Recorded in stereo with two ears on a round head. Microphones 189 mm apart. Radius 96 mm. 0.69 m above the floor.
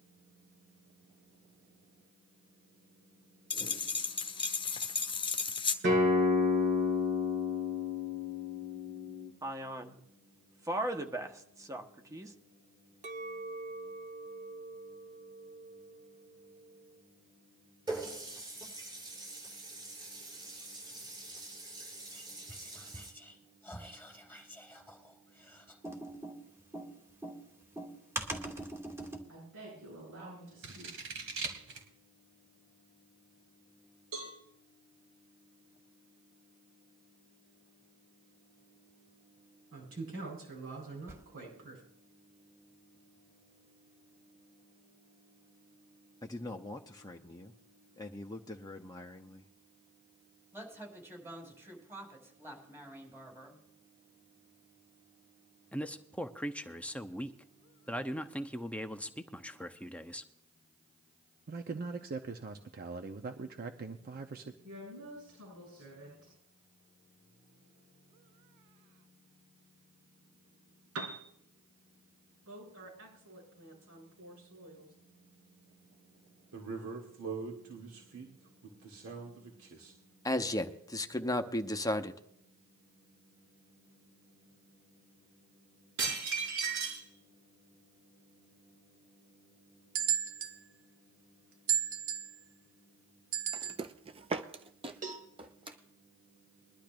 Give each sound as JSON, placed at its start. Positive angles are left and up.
{"t": 3.5, "sound": "a dropped coin", "side_deg": 25, "distance_m": 1.0}
{"t": 5.8, "sound": "a guitar", "side_deg": -55, "distance_m": 4.0}
{"t": 9.4, "sound": "a man speaking", "side_deg": -15, "distance_m": 1.1}
{"t": 13.0, "sound": "a clink", "side_deg": -35, "distance_m": 1.1}
{"t": 17.9, "sound": "a running tap", "side_deg": -20, "distance_m": 7.0}
{"t": 22.1, "sound": "whispering", "side_deg": 5, "distance_m": 3.5}
{"t": 25.8, "sound": "typing on a keyboard", "side_deg": -10, "distance_m": 2.0}
{"t": 29.3, "sound": "a woman speaking", "side_deg": -85, "distance_m": 9.0}
{"t": 30.6, "sound": "scissors", "side_deg": -60, "distance_m": 3.0}
{"t": 34.1, "sound": "a cowbell", "side_deg": -80, "distance_m": 6.5}
{"t": 39.7, "sound": "a man speaking", "side_deg": -70, "distance_m": 10.0}
{"t": 41.1, "sound": "a whoosh", "side_deg": -10, "distance_m": 0.7}
{"t": 46.2, "sound": "a man speaking", "side_deg": 15, "distance_m": 0.6}
{"t": 50.5, "sound": "a woman speaking", "side_deg": -10, "distance_m": 5.0}
{"t": 55.7, "sound": "a man speaking", "side_deg": 5, "distance_m": 0.6}
{"t": 61.5, "sound": "a man speaking", "side_deg": -40, "distance_m": 0.8}
{"t": 64.6, "sound": "a woman speaking", "side_deg": -70, "distance_m": 7.5}
{"t": 71.0, "sound": "a piano", "side_deg": -75, "distance_m": 2.0}
{"t": 72.5, "sound": "a woman speaking", "side_deg": -80, "distance_m": 8.0}
{"t": 76.5, "sound": "a man speaking", "side_deg": -65, "distance_m": 2.0}
{"t": 80.2, "sound": "a man speaking", "side_deg": 15, "distance_m": 0.8}
{"t": 86.0, "sound": "dishes clattering", "side_deg": -85, "distance_m": 6.5}
{"t": 90.0, "sound": "a bell", "side_deg": -65, "distance_m": 1.3}
{"t": 93.5, "sound": "footsteps", "side_deg": -20, "distance_m": 0.7}
{"t": 95.0, "sound": "a cowbell", "side_deg": -35, "distance_m": 1.4}